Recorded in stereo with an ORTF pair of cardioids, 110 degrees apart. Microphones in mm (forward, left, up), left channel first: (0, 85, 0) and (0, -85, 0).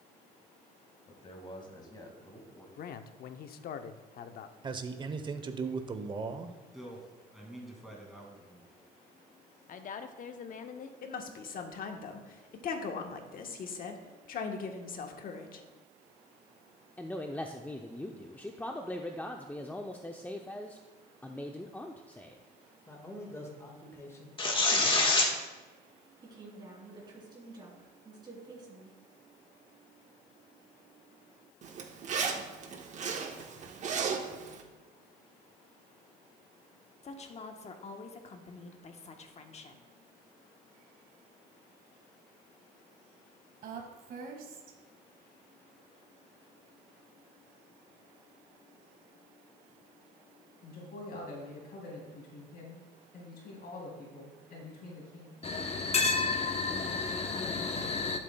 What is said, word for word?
But there was, as yet, Grant, when he started, had about... Has he anything to do with the law? Bill, I mean to fight it out with him. I doubt if there's a man in it. It must be some time, though. It can't go on like this, he said, trying to give himself courage. And knowing less of me than you do, she probably regards me as almost as safe as a maiden aunt, say. Not only does occupation... He came down with a twisting jump and stood facing me. Such loves are always accompanied by such friendship. Up first. Jehoiada made a covenant between him and between all the people and between the king.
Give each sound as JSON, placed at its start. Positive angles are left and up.
{"t": 1.1, "sound": "a man speaking", "azimuth_deg": 40, "distance_m": 1.9}
{"t": 2.8, "sound": "a man speaking", "azimuth_deg": 60, "distance_m": 0.7}
{"t": 4.6, "sound": "a man speaking", "azimuth_deg": -30, "distance_m": 0.8}
{"t": 6.7, "sound": "a man speaking", "azimuth_deg": 0, "distance_m": 2.0}
{"t": 9.7, "sound": "a woman speaking", "azimuth_deg": 50, "distance_m": 0.8}
{"t": 11.0, "sound": "a woman speaking", "azimuth_deg": 55, "distance_m": 1.2}
{"t": 17.0, "sound": "a man speaking", "azimuth_deg": 10, "distance_m": 0.5}
{"t": 22.9, "sound": "a man speaking", "azimuth_deg": 15, "distance_m": 1.6}
{"t": 24.4, "sound": "tearing paper", "azimuth_deg": 30, "distance_m": 1.5}
{"t": 26.2, "sound": "a woman speaking", "azimuth_deg": -25, "distance_m": 3.5}
{"t": 31.6, "sound": "a zipper", "azimuth_deg": -45, "distance_m": 1.1}
{"t": 37.0, "sound": "a woman speaking", "azimuth_deg": 40, "distance_m": 1.1}
{"t": 43.6, "sound": "a woman speaking", "azimuth_deg": -55, "distance_m": 1.8}
{"t": 50.6, "sound": "a woman speaking", "azimuth_deg": 55, "distance_m": 3.0}
{"t": 55.4, "sound": "a bell", "azimuth_deg": 40, "distance_m": 0.8}